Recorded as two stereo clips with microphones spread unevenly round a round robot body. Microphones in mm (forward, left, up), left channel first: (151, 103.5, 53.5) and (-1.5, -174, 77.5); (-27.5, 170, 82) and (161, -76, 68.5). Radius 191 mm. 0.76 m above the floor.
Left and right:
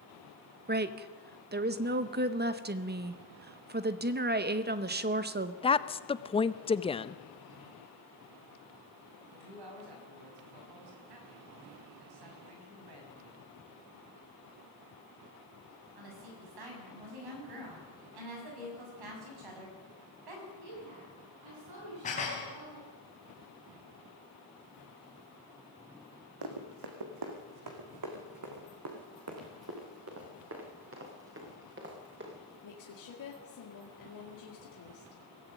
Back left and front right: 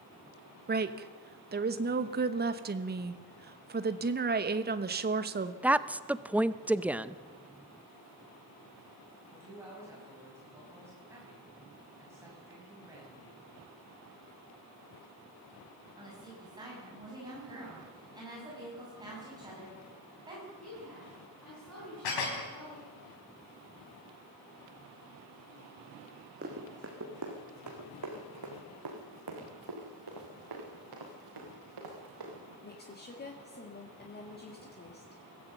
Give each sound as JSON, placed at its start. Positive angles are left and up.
{"t": 0.7, "sound": "a woman speaking", "azimuth_deg": -75, "distance_m": 1.0}
{"t": 5.6, "sound": "a woman speaking", "azimuth_deg": 25, "distance_m": 0.7}
{"t": 9.3, "sound": "a man speaking", "azimuth_deg": -135, "distance_m": 5.5}
{"t": 15.9, "sound": "a woman speaking", "azimuth_deg": -130, "distance_m": 7.0}
{"t": 20.6, "sound": "a woman speaking", "azimuth_deg": -145, "distance_m": 7.0}
{"t": 22.0, "sound": "dishes clattering", "azimuth_deg": 130, "distance_m": 4.5}
{"t": 26.4, "sound": "running footsteps", "azimuth_deg": -120, "distance_m": 3.0}
{"t": 32.6, "sound": "a woman speaking", "azimuth_deg": 70, "distance_m": 2.0}